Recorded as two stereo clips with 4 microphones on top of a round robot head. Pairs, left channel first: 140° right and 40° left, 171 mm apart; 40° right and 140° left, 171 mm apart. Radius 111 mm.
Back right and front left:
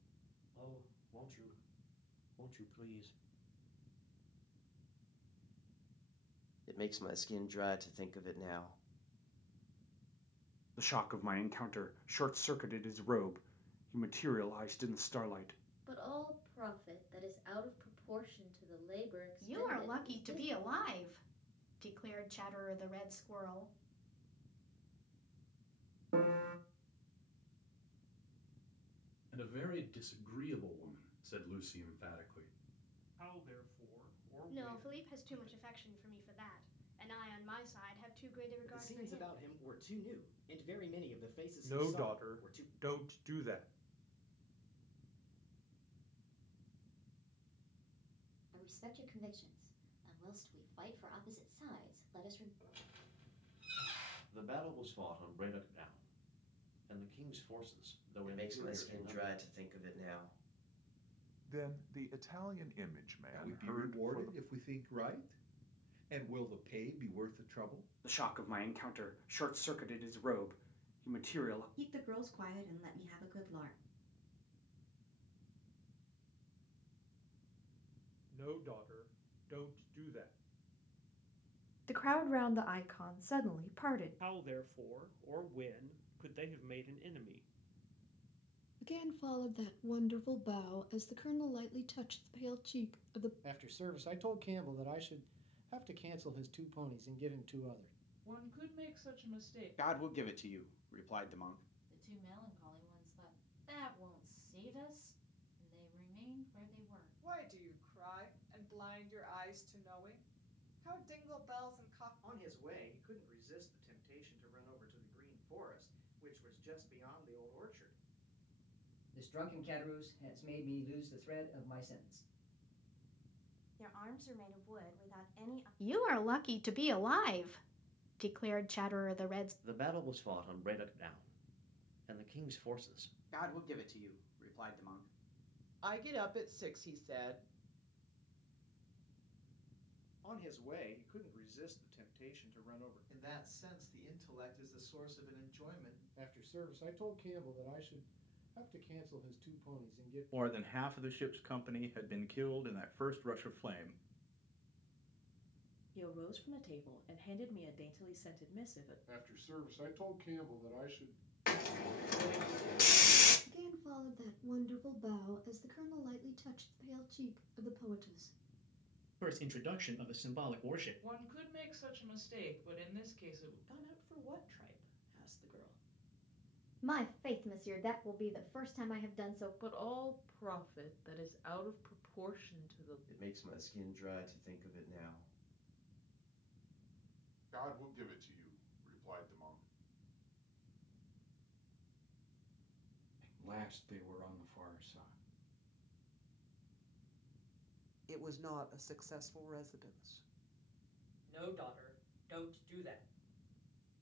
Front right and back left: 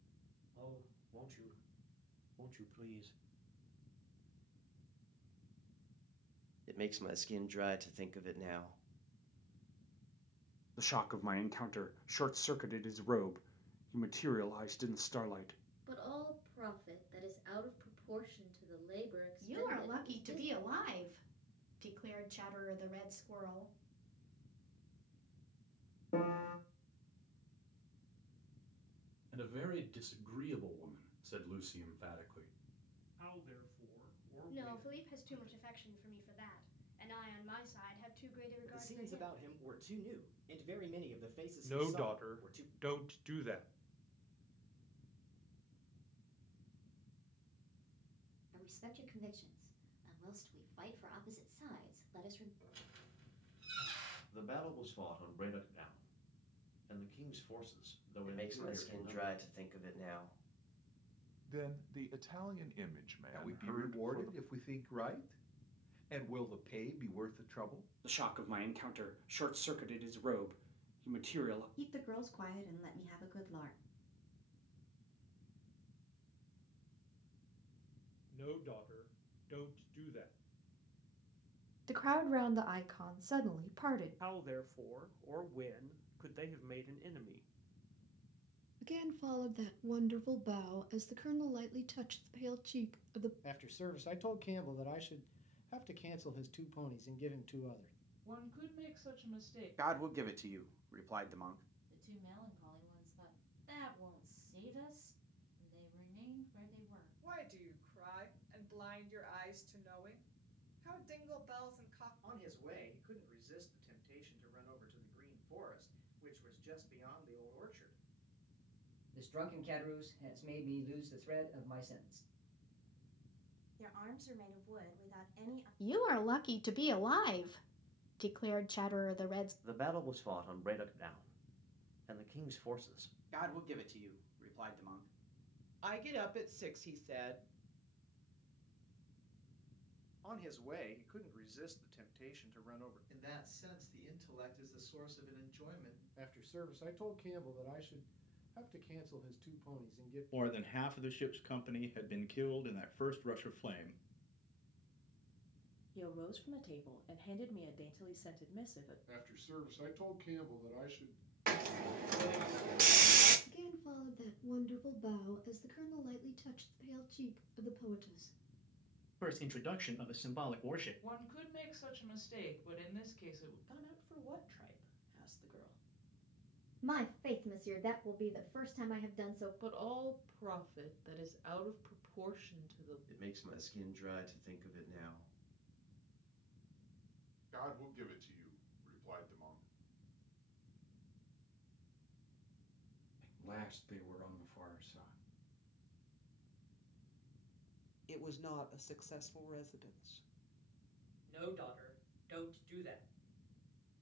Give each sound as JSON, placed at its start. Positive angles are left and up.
{"t": 0.5, "sound": "a man speaking", "azimuth_deg": 160, "distance_m": 2.5}
{"t": 6.7, "sound": "a man speaking", "azimuth_deg": 160, "distance_m": 0.5}
{"t": 10.8, "sound": "a man speaking", "azimuth_deg": -85, "distance_m": 0.5}
{"t": 15.9, "sound": "a woman speaking", "azimuth_deg": 120, "distance_m": 2.0}
{"t": 19.4, "sound": "a woman speaking", "azimuth_deg": 135, "distance_m": 1.5}
{"t": 26.1, "sound": "a piano", "azimuth_deg": 15, "distance_m": 0.6}
{"t": 29.3, "sound": "a man speaking", "azimuth_deg": -170, "distance_m": 1.0}
{"t": 33.2, "sound": "a man speaking", "azimuth_deg": 125, "distance_m": 2.5}
{"t": 34.5, "sound": "a woman speaking", "azimuth_deg": -55, "distance_m": 1.2}
{"t": 38.6, "sound": "a man speaking", "azimuth_deg": 175, "distance_m": 1.1}
{"t": 41.6, "sound": "a woman speaking", "azimuth_deg": 65, "distance_m": 0.7}
{"t": 48.5, "sound": "a woman speaking", "azimuth_deg": 105, "distance_m": 1.7}
{"t": 52.6, "sound": "a squeak", "azimuth_deg": 120, "distance_m": 2.0}
{"t": 54.3, "sound": "a man speaking", "azimuth_deg": 0, "distance_m": 1.5}
{"t": 58.2, "sound": "a man speaking", "azimuth_deg": 40, "distance_m": 1.4}
{"t": 61.5, "sound": "a man speaking", "azimuth_deg": 95, "distance_m": 0.5}
{"t": 63.3, "sound": "a man speaking", "azimuth_deg": 40, "distance_m": 0.8}
{"t": 68.0, "sound": "a man speaking", "azimuth_deg": 155, "distance_m": 1.0}
{"t": 71.8, "sound": "a woman speaking", "azimuth_deg": 10, "distance_m": 1.1}
{"t": 78.3, "sound": "a woman speaking", "azimuth_deg": -30, "distance_m": 0.6}
{"t": 81.9, "sound": "a woman speaking", "azimuth_deg": 160, "distance_m": 0.7}
{"t": 84.2, "sound": "a man speaking", "azimuth_deg": 75, "distance_m": 0.6}
{"t": 88.8, "sound": "a woman speaking", "azimuth_deg": 170, "distance_m": 0.6}
{"t": 93.4, "sound": "a man speaking", "azimuth_deg": -5, "distance_m": 0.5}
{"t": 98.2, "sound": "a woman speaking", "azimuth_deg": 100, "distance_m": 1.4}
{"t": 99.8, "sound": "a man speaking", "azimuth_deg": -155, "distance_m": 0.6}
{"t": 101.9, "sound": "a woman speaking", "azimuth_deg": 120, "distance_m": 1.8}
{"t": 107.2, "sound": "a woman speaking", "azimuth_deg": 110, "distance_m": 1.7}
{"t": 112.2, "sound": "a man speaking", "azimuth_deg": 120, "distance_m": 2.5}
{"t": 119.2, "sound": "a man speaking", "azimuth_deg": 180, "distance_m": 1.2}
{"t": 123.8, "sound": "a woman speaking", "azimuth_deg": 140, "distance_m": 1.1}
{"t": 125.8, "sound": "a woman speaking", "azimuth_deg": -60, "distance_m": 0.5}
{"t": 129.6, "sound": "a man speaking", "azimuth_deg": 65, "distance_m": 0.6}
{"t": 133.3, "sound": "a man speaking", "azimuth_deg": 165, "distance_m": 1.1}
{"t": 135.8, "sound": "a woman speaking", "azimuth_deg": 100, "distance_m": 0.8}
{"t": 140.2, "sound": "a man speaking", "azimuth_deg": -130, "distance_m": 0.7}
{"t": 143.1, "sound": "a man speaking", "azimuth_deg": 110, "distance_m": 2.5}
{"t": 146.2, "sound": "a man speaking", "azimuth_deg": 55, "distance_m": 0.8}
{"t": 150.3, "sound": "a man speaking", "azimuth_deg": -30, "distance_m": 0.7}
{"t": 155.9, "sound": "a woman speaking", "azimuth_deg": -100, "distance_m": 0.7}
{"t": 159.1, "sound": "a man speaking", "azimuth_deg": 120, "distance_m": 1.9}
{"t": 161.5, "sound": "a hiss", "azimuth_deg": 180, "distance_m": 0.6}
{"t": 163.5, "sound": "a woman speaking", "azimuth_deg": -25, "distance_m": 0.9}
{"t": 169.2, "sound": "a man speaking", "azimuth_deg": 40, "distance_m": 1.1}
{"t": 171.0, "sound": "a woman speaking", "azimuth_deg": 0, "distance_m": 1.6}
{"t": 173.7, "sound": "a woman speaking", "azimuth_deg": 85, "distance_m": 1.5}
{"t": 176.8, "sound": "a woman speaking", "azimuth_deg": 135, "distance_m": 0.9}
{"t": 179.6, "sound": "a woman speaking", "azimuth_deg": 145, "distance_m": 0.8}
{"t": 183.1, "sound": "a man speaking", "azimuth_deg": 145, "distance_m": 2.0}
{"t": 187.5, "sound": "a man speaking", "azimuth_deg": 110, "distance_m": 2.0}
{"t": 193.2, "sound": "a man speaking", "azimuth_deg": -10, "distance_m": 1.0}
{"t": 198.1, "sound": "a woman speaking", "azimuth_deg": -25, "distance_m": 0.6}
{"t": 201.3, "sound": "a woman speaking", "azimuth_deg": 115, "distance_m": 2.5}